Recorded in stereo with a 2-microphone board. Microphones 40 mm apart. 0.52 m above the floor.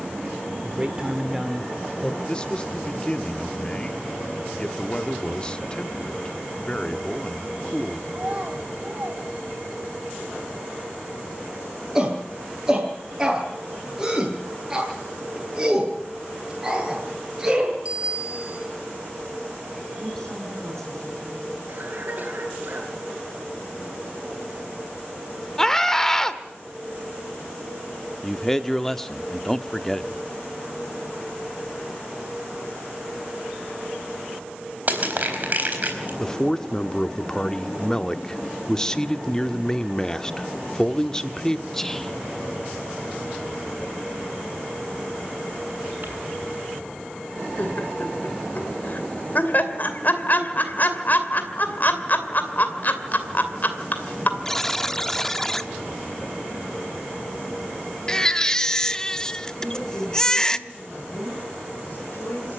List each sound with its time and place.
0.6 s a man speaking: 30° right (ahead or behind), 1.4 m; by 2.2 s 15° left (ahead or behind), 1.4 m
2.3 s a man speaking: 25° left (ahead or behind), 1.0 m
8.1 s a child speaking: 35° right (ahead or behind), 1.9 m
11.9 s a shout: 10° right (ahead or behind), 9.5 m
17.9 s a bicycle bell: 25° right (ahead or behind), 4 m
20.0 s a woman speaking: 10° left (ahead or behind), 8.5 m
21.7 s a cough: 45° right (ahead or behind), 6.5 m
25.6 s a scream: 15° left (ahead or behind), 1.4 m
28.2 s a man speaking: 10° left (ahead or behind), 0.9 m
34.9 s crushing: 45° right (ahead or behind), 4 m
36.2 s a man speaking: 15° left (ahead or behind), 0.8 m
41.7 s whispering: 10° left (ahead or behind), 0.8 m
46.0 s crumpling: 50° right (ahead or behind), 7 m
47.6 s laughter: 45° left (ahead or behind), 2.5 m
54.5 s a buzzer: 10° left (ahead or behind), 0.8 m
58.1 s a baby crying: 15° left (ahead or behind), 0.7 m
59.6 s a woman speaking: 45° left (ahead or behind), 9.5 m